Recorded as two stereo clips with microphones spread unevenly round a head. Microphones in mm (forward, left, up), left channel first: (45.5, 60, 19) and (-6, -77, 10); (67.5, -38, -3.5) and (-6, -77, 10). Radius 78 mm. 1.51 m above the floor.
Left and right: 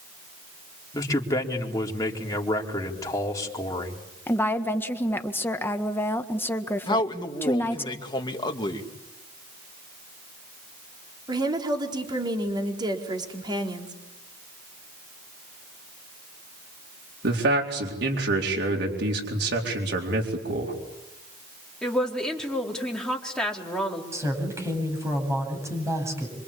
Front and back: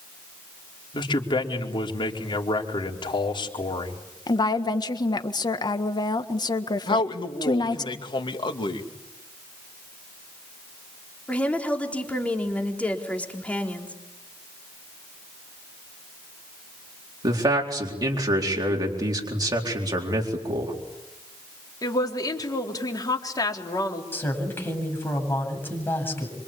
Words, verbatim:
Mister Benyon was making a record in tall scoring. And by adventure he met with Sir Aglavale and Sir Griffith. How in the world can they call me ugly? For him it held a deeper meaning than it did for his companions. The facts of interest show that these conceptions are mythical. It was the interval between Hochstadt and Ronald. Servant came in for a bonnet and basket.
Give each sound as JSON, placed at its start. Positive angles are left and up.
{"t": 0.9, "sound": "a man speaking", "azimuth_deg": 0, "distance_m": 4.0}
{"t": 4.3, "sound": "a woman speaking", "azimuth_deg": -5, "distance_m": 1.7}
{"t": 6.9, "sound": "a man speaking", "azimuth_deg": 10, "distance_m": 2.5}
{"t": 11.3, "sound": "a woman speaking", "azimuth_deg": -50, "distance_m": 4.0}
{"t": 17.2, "sound": "a man speaking", "azimuth_deg": -110, "distance_m": 4.0}
{"t": 21.8, "sound": "a woman speaking", "azimuth_deg": -15, "distance_m": 4.0}
{"t": 24.1, "sound": "a woman speaking", "azimuth_deg": -40, "distance_m": 8.5}